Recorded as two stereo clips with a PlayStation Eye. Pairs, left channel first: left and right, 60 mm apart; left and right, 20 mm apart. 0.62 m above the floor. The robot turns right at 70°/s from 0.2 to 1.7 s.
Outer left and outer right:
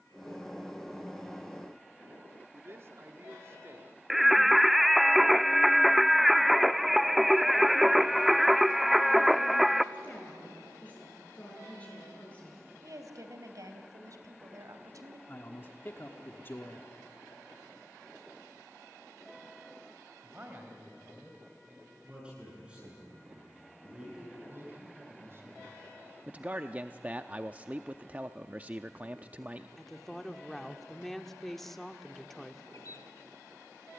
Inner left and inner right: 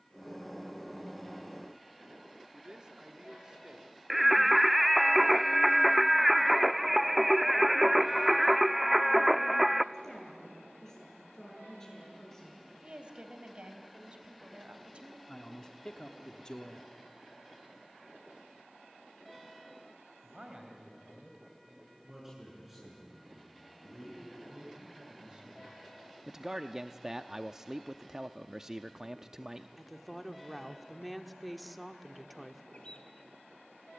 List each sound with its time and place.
2.5 s a man speaking: 40° right (ahead or behind), 1.7 m
4.1 s singing: centre (ahead or behind), 0.5 m
9.9 s a woman speaking: 25° left (ahead or behind), 9 m
12.8 s a woman speaking: 65° right (ahead or behind), 3 m
15.3 s a man speaking: 35° left (ahead or behind), 1.1 m
20.2 s a man speaking: 25° right (ahead or behind), 4.5 m
22.0 s a man speaking: 15° right (ahead or behind), 8 m
24.5 s a man speaking: 40° right (ahead or behind), 5 m
26.3 s a man speaking: 25° right (ahead or behind), 0.6 m
29.8 s a woman speaking: 5° left (ahead or behind), 1.2 m
32.7 s a bird: 60° left (ahead or behind), 1.3 m